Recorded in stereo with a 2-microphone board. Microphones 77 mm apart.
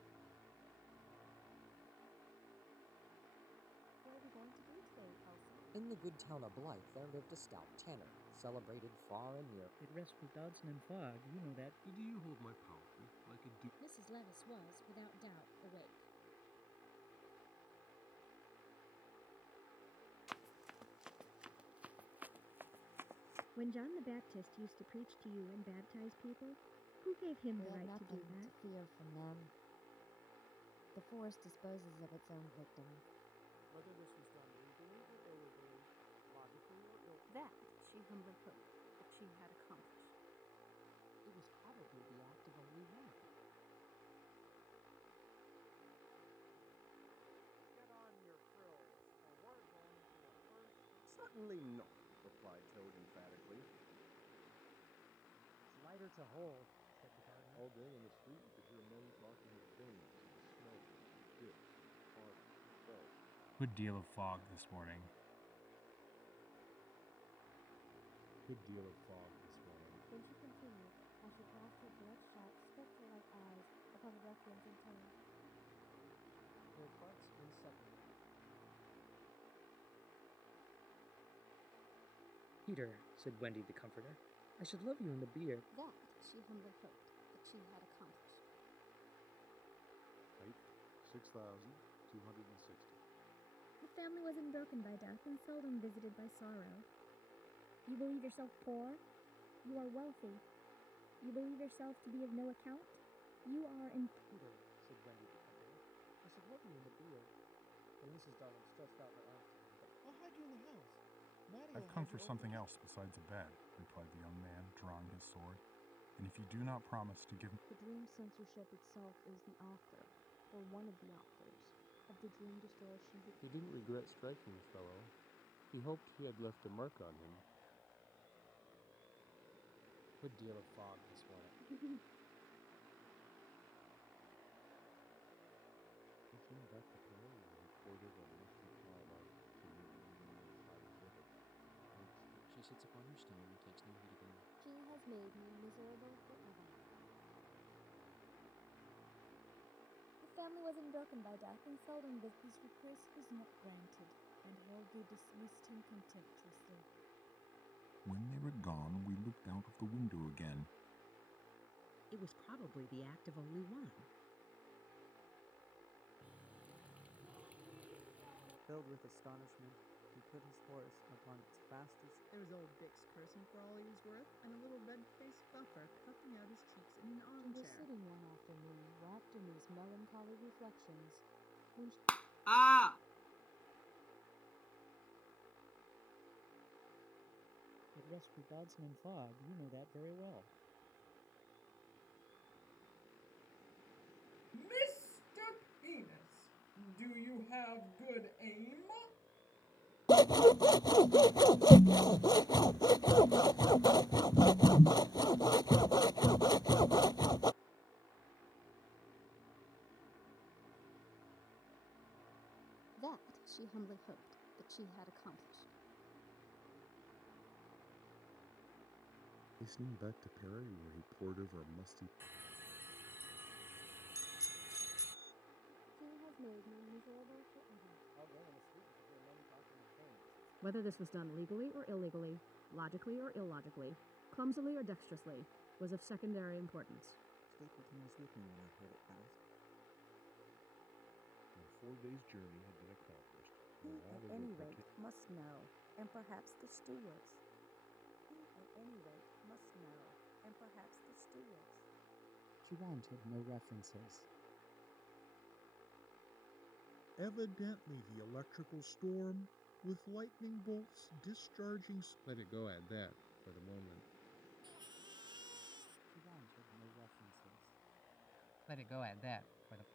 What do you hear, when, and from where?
4.0 s a woman speaking: 65° right (ahead or behind); by 5.6 s 70° right (ahead or behind)
5.7 s a man speaking: 45° right (ahead or behind)
9.8 s a man speaking: 20° right (ahead or behind)
11.8 s a man speaking: 15° left (ahead or behind)
13.8 s a woman speaking: 70° left (ahead or behind)
20.3 s running footsteps: centre (ahead or behind); by 23.5 s 35° right (ahead or behind)
23.6 s a woman speaking: 15° right (ahead or behind)
27.6 s a woman speaking: 50° left (ahead or behind)
33.7 s a woman speaking: 85° right
37.3 s a woman speaking: 30° right (ahead or behind)
41.2 s a woman speaking: 70° right (ahead or behind)
47.8 s a woman speaking: 25° right (ahead or behind)
51.1 s a man speaking: 35° right (ahead or behind)
55.7 s a man speaking: 40° right (ahead or behind)
57.5 s a man speaking: 10° right (ahead or behind)
63.6 s a man speaking: 25° left (ahead or behind)
68.5 s a man speaking: 55° right (ahead or behind)
70.1 s a woman speaking: 30° left (ahead or behind)
76.8 s a man speaking: 40° left (ahead or behind)
82.7 s a man speaking: 10° right (ahead or behind)
85.7 s a woman speaking: 45° right (ahead or behind)
90.4 s a man speaking: 15° right (ahead or behind)
93.8 s a woman speaking: 50° left (ahead or behind)
97.9 s a woman speaking: 25° right (ahead or behind)
104.3 s a man speaking: 40° right (ahead or behind)
110.0 s a man speaking: 5° left (ahead or behind)
111.7 s a man speaking: 25° right (ahead or behind)
117.7 s a woman speaking: 5° left (ahead or behind)
123.4 s a man speaking: 45° left (ahead or behind)
130.2 s a man speaking: 55° right (ahead or behind)
131.6 s a giggle: 25° right (ahead or behind)
136.3 s a man speaking: 15° left (ahead or behind)
142.5 s a man speaking: centre (ahead or behind)
144.6 s a woman speaking: 70° right (ahead or behind)
150.2 s a woman speaking: 35° right (ahead or behind)
152.4 s a woman speaking: 60° right (ahead or behind)
158.1 s a man speaking: 30° left (ahead or behind)
162.1 s a woman speaking: 10° left (ahead or behind)
166.2 s a running tap: 20° right (ahead or behind)
168.7 s a man speaking: 40° right (ahead or behind)
172.3 s a woman speaking: 45° left (ahead or behind)
177.4 s a woman speaking: 70° right (ahead or behind)
182.1 s a scream: 15° left (ahead or behind)
187.9 s a man speaking: 50° right (ahead or behind)
194.5 s a shout: 40° left (ahead or behind)
200.1 s scissors: 60° left (ahead or behind)
213.0 s a woman speaking: 45° left (ahead or behind)
219.6 s a man speaking: 60° right (ahead or behind)
222.2 s a bell: 30° right (ahead or behind)
224.2 s a bicycle bell: 45° left (ahead or behind)
226.0 s a woman speaking: 80° right
228.2 s a man speaking: 55° right (ahead or behind)
230.6 s a woman speaking: 40° right (ahead or behind)
237.5 s a man speaking: 40° right (ahead or behind)
241.6 s a man speaking: 25° right (ahead or behind)
243.8 s a woman speaking: 30° right (ahead or behind)
248.3 s a woman speaking: 30° right (ahead or behind)
252.6 s a woman speaking: 50° right (ahead or behind)
257.2 s a man speaking: 55° left (ahead or behind)
262.3 s a man speaking: 70° left (ahead or behind)
264.6 s a baby crying: 75° right (ahead or behind)
266.1 s a woman speaking: 30° right (ahead or behind)
268.7 s a man speaking: 20° left (ahead or behind)